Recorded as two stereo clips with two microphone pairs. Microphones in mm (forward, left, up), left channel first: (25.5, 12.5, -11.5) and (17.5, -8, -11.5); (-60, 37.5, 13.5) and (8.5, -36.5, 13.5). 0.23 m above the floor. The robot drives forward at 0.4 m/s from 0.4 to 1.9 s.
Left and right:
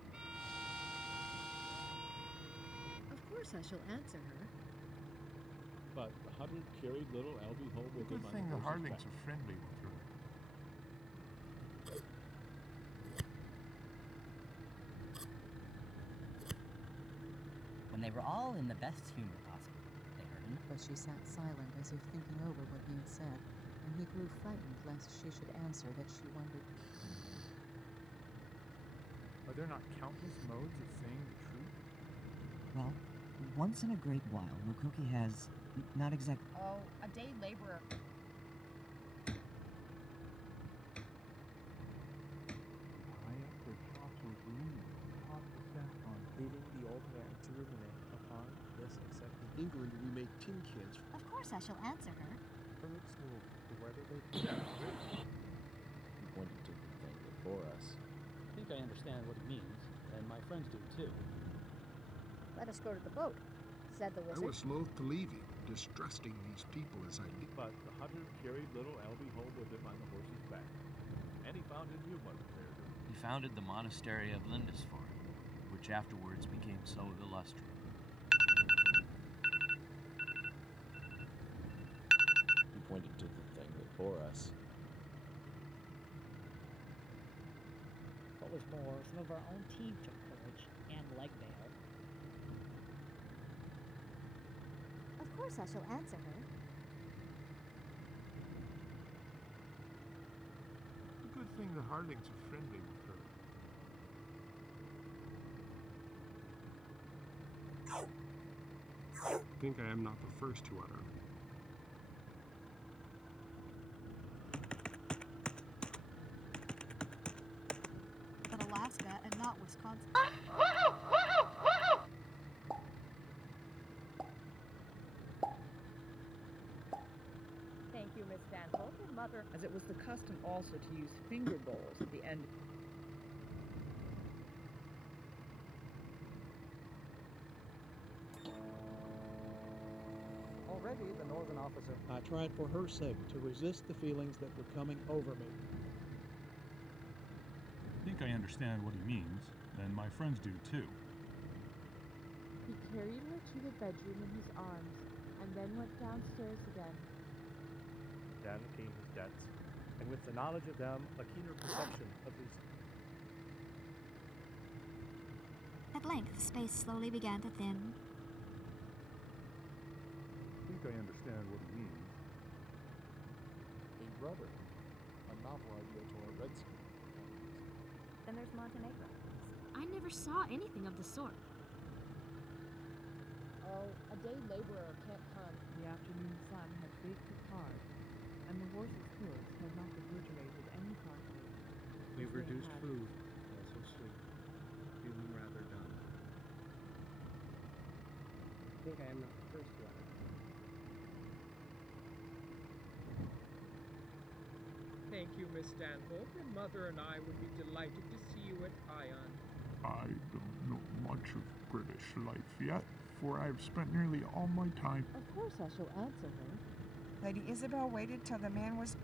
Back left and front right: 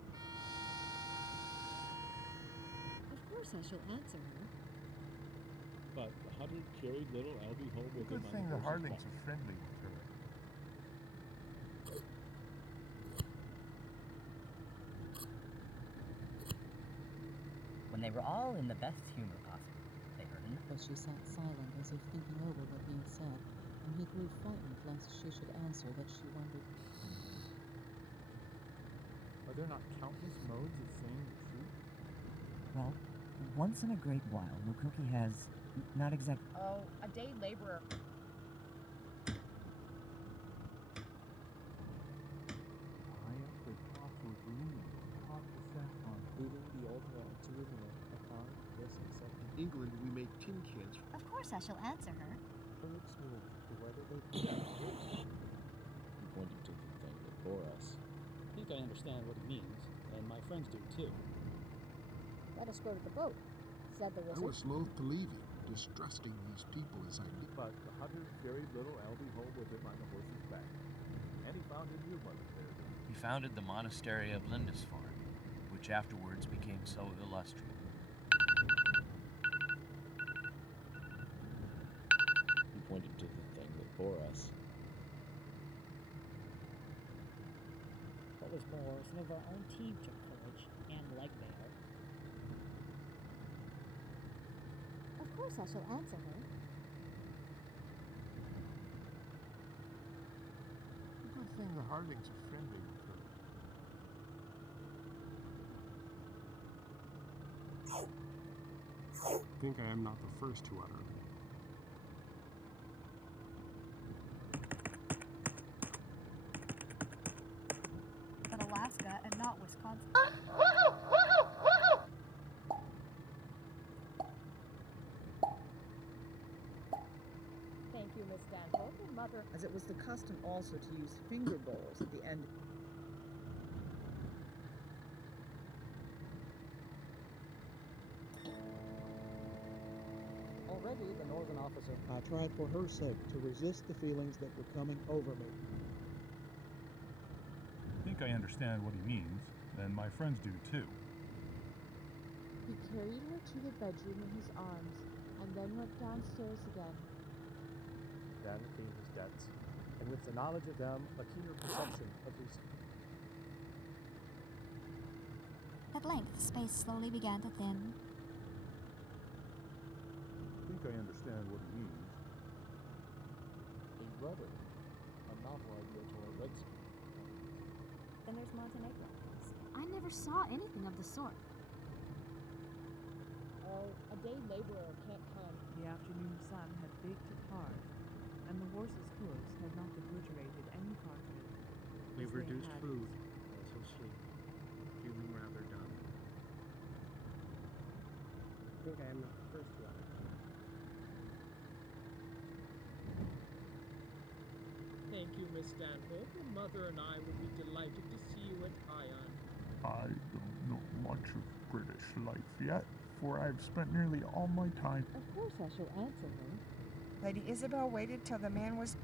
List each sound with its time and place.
0.1 s a violin: 85° right; by 3.0 s 100° right
3.1 s a woman speaking: 40° right
6.0 s a man speaking: 45° right
8.0 s a man speaking: 130° left
11.3 s scissors: 40° right
17.9 s a man speaking: 170° left
20.7 s a woman speaking: 30° right
26.8 s snoring: 55° right
29.5 s a man speaking: 20° right
32.7 s a man speaking: 80° left
36.5 s a woman speaking: straight behind
37.9 s an alarm clock: 35° left
43.0 s a man speaking: 70° left
46.4 s a man speaking: 25° right
49.4 s a man speaking: 25° left
51.1 s a woman speaking: 35° left
52.8 s a man speaking: 130° left
54.3 s a bird: 45° right
56.2 s a man speaking: 60° right
58.6 s a man speaking: 100° left
62.6 s a woman speaking: 25° right
64.3 s a man speaking: 45° right
67.6 s a man speaking: 80° left
73.1 s a man speaking: 140° right
78.3 s an alarm: 110° right
82.7 s a man speaking: 145° left
88.4 s a man speaking: 110° left
95.2 s a woman speaking: 10° right
101.2 s a man speaking: 65° right
107.9 s tape being pulled: 55° right
109.6 s a man speaking: 80° right
114.5 s typing on a keyboard: 25° left
118.5 s a woman speaking: 165° right
120.2 s a scream: 50° right
122.7 s a pop: 60° right
127.9 s a woman speaking: 95° left
129.5 s a woman speaking: 100° right
131.5 s tapping: 95° left
138.3 s a microwave: 175° left
140.7 s a man speaking: 100° left
142.1 s a man speaking: 175° right
148.1 s a man speaking: 165° left
152.7 s a woman speaking: 80° left
158.4 s a man speaking: 90° left
161.6 s a zipper: 120° right
165.9 s a woman speaking: 120° left
170.7 s a man speaking: 70° left
174.0 s a man speaking: 165° left
178.3 s a woman speaking: 115° left
179.7 s a woman speaking: straight behind
183.6 s a woman speaking: 35° right
185.7 s a woman speaking: 50° left
192.2 s a man speaking: 55° left
198.8 s a man speaking: 75° left
205.1 s a woman speaking: 70° right
209.8 s a man speaking: 150° left
215.1 s a woman speaking: 40° right
217.2 s a woman speaking: 40° left